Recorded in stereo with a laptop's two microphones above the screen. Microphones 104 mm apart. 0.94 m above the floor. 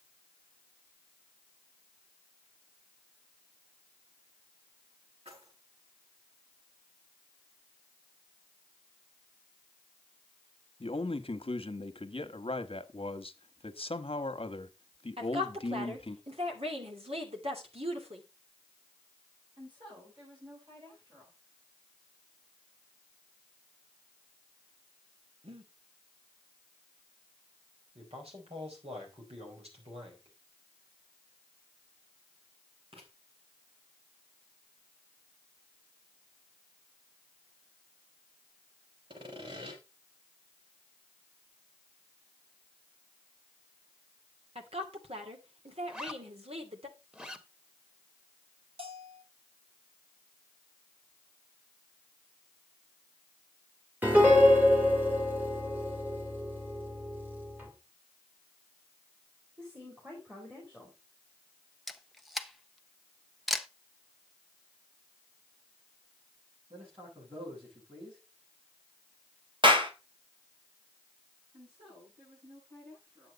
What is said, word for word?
The only conclusion they could yet arrive at was that somehow or other the I've old got the platter, and that rain has laid the dust beautifully. And so there was no fight after all. Hmm. The Apostle Paul's life would be almost a blank. I've got the platter, and that rain has laid the dust. This seemed quite providential. Let us talk of those, if you please. And so, there was no fight after all.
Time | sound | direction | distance
5.2 | keys jangling | 75° right (ahead or behind) | 6.5 m
10.8 | a man speaking | 65° left (ahead or behind) | 1.2 m
15.2 | a woman speaking | 75° right (ahead or behind) | 2.5 m
19.6 | a woman speaking | 50° right (ahead or behind) | 5 m
25.4 | breathing | 65° right (ahead or behind) | 1.4 m
27.9 | a man speaking | 75° right (ahead or behind) | 4.5 m
32.9 | writing | 70° right (ahead or behind) | 3.5 m
39.1 | sawing | 60° right (ahead or behind) | 6 m
44.5 | a woman speaking | 75° right (ahead or behind) | 2.5 m
45.9 | a zipper | 10° right (ahead or behind) | 1.4 m
48.8 | a bell | 65° right (ahead or behind) | 1.3 m
54.0 | a piano | 15° right (ahead or behind) | 2 m
59.6 | a woman speaking | 20° right (ahead or behind) | 3 m
61.9 | a camera shutter | centre (ahead or behind) | 0.8 m
66.7 | a man speaking | 60° right (ahead or behind) | 8 m
69.6 | a clap | 50° right (ahead or behind) | 1.6 m
71.5 | a woman speaking | 65° right (ahead or behind) | 9 m